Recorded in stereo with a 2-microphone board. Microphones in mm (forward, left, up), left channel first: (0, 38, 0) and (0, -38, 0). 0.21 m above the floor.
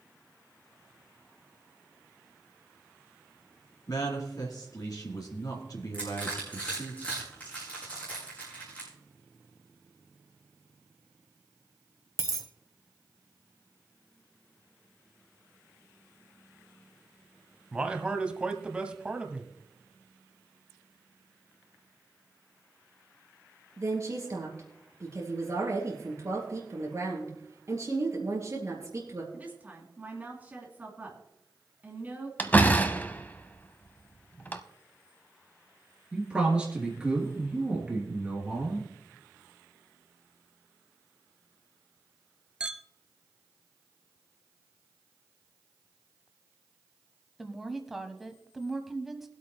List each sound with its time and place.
3.9 s a woman speaking: 60° left (ahead or behind), 3 m
5.9 s crushing: 20° left (ahead or behind), 6 m
12.2 s a dropped coin: 50° right (ahead or behind), 1.1 m
17.7 s a man speaking: 15° right (ahead or behind), 1.0 m
23.8 s a woman speaking: 45° right (ahead or behind), 3.5 m
29.3 s a woman speaking: 25° right (ahead or behind), 2.5 m
32.4 s a door slam: 20° left (ahead or behind), 0.7 m
36.1 s a man speaking: 15° right (ahead or behind), 3 m
42.6 s a clink: 10° right (ahead or behind), 0.6 m
47.4 s a woman speaking: 5° right (ahead or behind), 1.2 m